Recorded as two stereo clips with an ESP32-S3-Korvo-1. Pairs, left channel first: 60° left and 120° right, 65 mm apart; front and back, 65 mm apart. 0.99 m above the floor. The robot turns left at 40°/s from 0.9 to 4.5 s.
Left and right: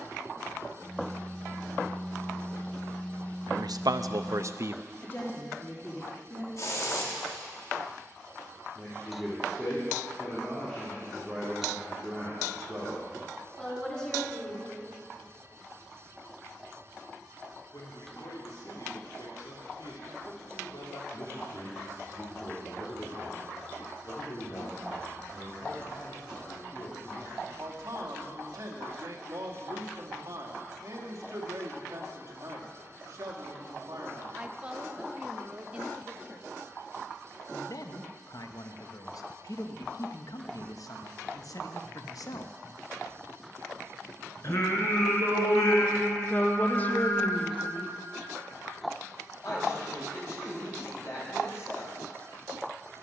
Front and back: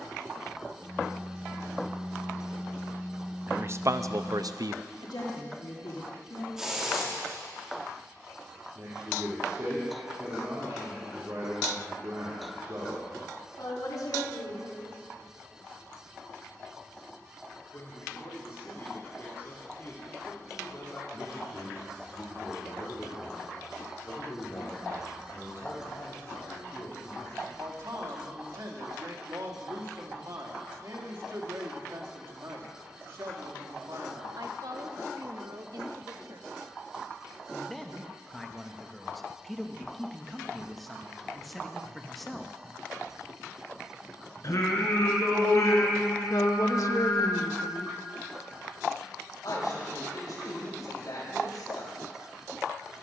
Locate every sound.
3.5 s a man speaking: 125° right, 0.6 m; by 4.8 s 165° right, 0.6 m
5.0 s a woman speaking: 5° left, 1.6 m
6.6 s a hiss: 100° left, 1.8 m
8.8 s a man speaking: 140° left, 3 m
13.6 s a woman speaking: 15° right, 3.5 m
17.7 s a man speaking: 50° left, 3 m
21.1 s a man speaking: 35° left, 3 m
27.6 s a man speaking: 155° right, 2 m
34.4 s a woman speaking: 170° left, 1.1 m
37.5 s a man speaking: 90° left, 0.7 m
44.4 s singing: 25° left, 2.5 m
46.3 s a woman speaking: straight ahead, 0.8 m
49.4 s a woman speaking: 20° left, 4 m